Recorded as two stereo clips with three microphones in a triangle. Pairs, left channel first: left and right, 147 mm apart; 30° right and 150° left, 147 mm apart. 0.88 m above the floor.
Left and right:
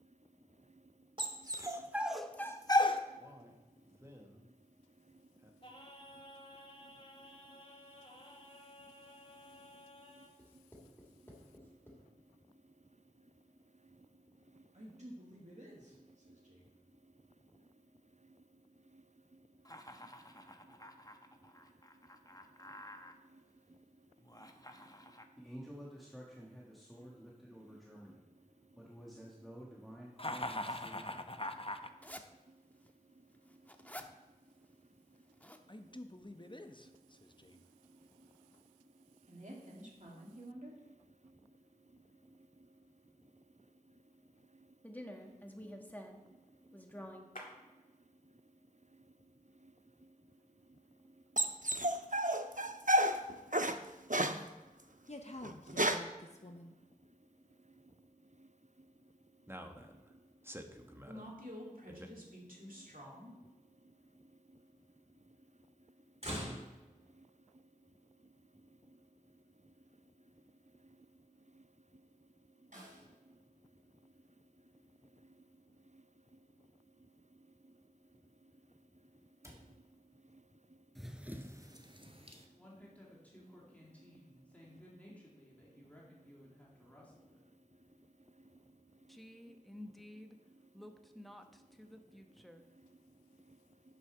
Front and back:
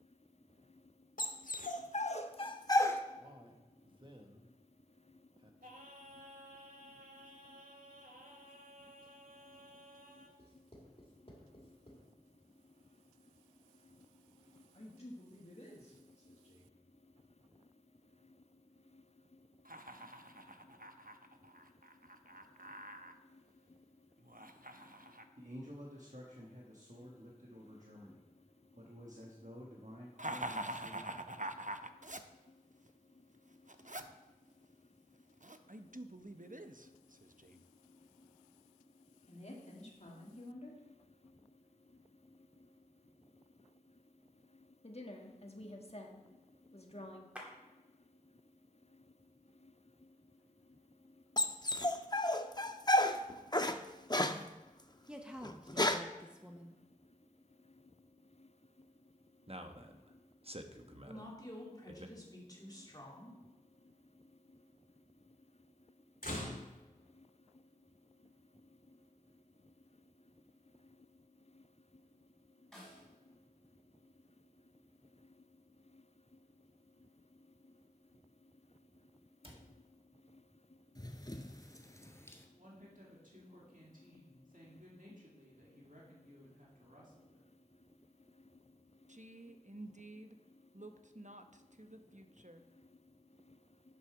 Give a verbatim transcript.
do believe it is, says Jane. The angel of destruction had the sword lifted over Germany, but it was as though divine I do believe it is, says Jane. Can they have finished plowing, he wondered? The dinner, as we have said, was drawing. Yet how can you like this woman? Now then, said Cucumetto. Will not the old prejudice be too strong? She, indeed, looked not to the future.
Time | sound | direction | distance
1.2 | a dog barking | 35° right | 1.0 m
3.2 | a man speaking | 155° right | 1.3 m
5.6 | singing | 135° left | 1.3 m
10.4 | writing | 15° left | 2.5 m
14.7 | a man speaking | 65° right | 1.5 m
19.6 | laughter | 150° left | 0.9 m
25.4 | a man speaking | straight behind | 1.2 m
30.2 | laughter | 135° left | 0.6 m
32.0 | a zipper | 165° left | 0.6 m
35.7 | a man speaking | 140° left | 0.7 m
39.3 | a woman speaking | 65° right | 2.5 m
44.8 | a woman speaking | 10° left | 1.3 m
47.4 | a clap | 70° left | 1.9 m
51.4 | a dog barking | 90° right | 0.6 m
55.1 | a woman speaking | 70° left | 0.6 m
59.5 | a man speaking | 165° right | 0.9 m
61.1 | a woman speaking | 95° right | 2.5 m
66.2 | a door slam | 45° right | 2 m
72.7 | a snare drum | 120° right | 5.5 m
79.4 | a cupboard door | 160° right | 1.6 m
81.0 | running footsteps | 5° left | 0.9 m
82.6 | a woman speaking | 170° left | 2.5 m
89.1 | a woman speaking | straight behind | 0.8 m